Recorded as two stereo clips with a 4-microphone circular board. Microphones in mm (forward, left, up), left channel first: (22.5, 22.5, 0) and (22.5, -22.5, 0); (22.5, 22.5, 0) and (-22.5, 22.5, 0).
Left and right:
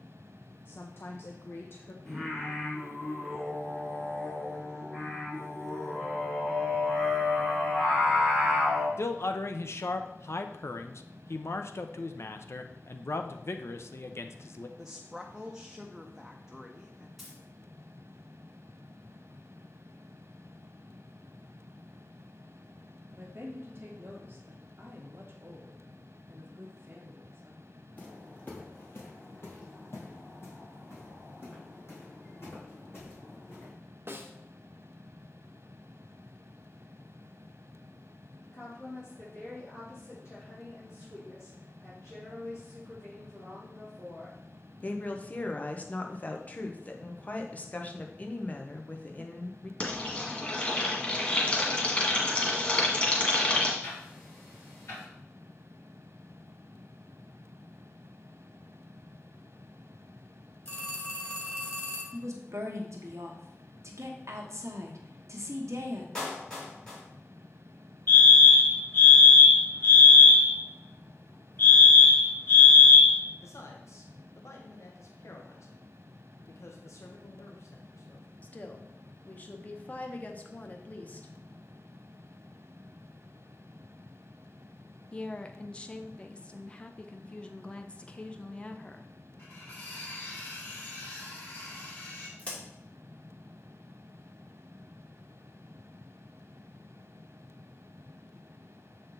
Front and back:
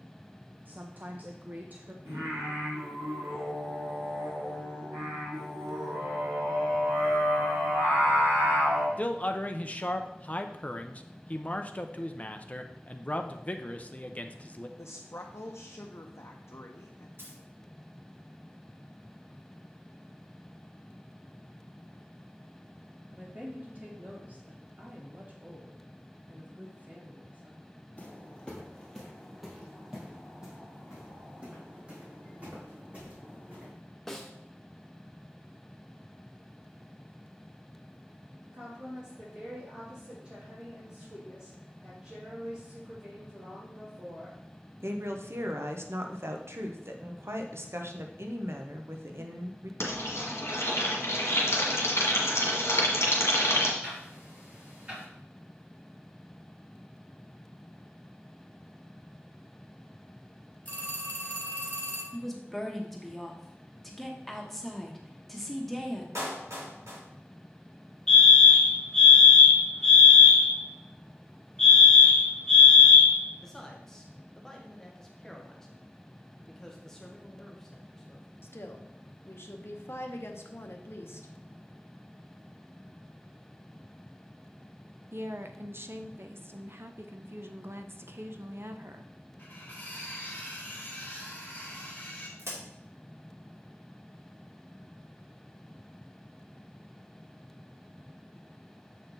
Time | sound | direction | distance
0.7 | a woman speaking | 130° left | 0.6 m
2.0 | singing | 170° left | 4 m
9.0 | a man speaking | 60° left | 0.6 m
14.8 | a woman speaking | straight ahead | 0.6 m
17.2 | a dropped coin | straight behind | 1.9 m
23.1 | a woman speaking | 130° right | 1.4 m
28.0 | footsteps | 50° left | 1.9 m
34.1 | a snare drum | 80° right | 0.8 m
38.5 | a woman speaking | 120° left | 3.5 m
44.8 | a woman speaking | 150° left | 0.8 m
49.8 | frying | 30° left | 1.7 m
53.8 | ticking | 120° left | 3 m
60.6 | a phone ringing | 60° left | 2.5 m
62.1 | a woman speaking | 85° right | 0.9 m
66.2 | a clap | 160° left | 4 m
68.1 | a fire alarm | 75° left | 1.5 m
73.4 | a man speaking | 80° left | 0.9 m
78.4 | a woman speaking | 35° left | 0.9 m
85.1 | a woman speaking | 155° left | 0.5 m
89.4 | cutlery clinking | 50° left | 1.6 m
92.4 | a crack | 155° left | 2.5 m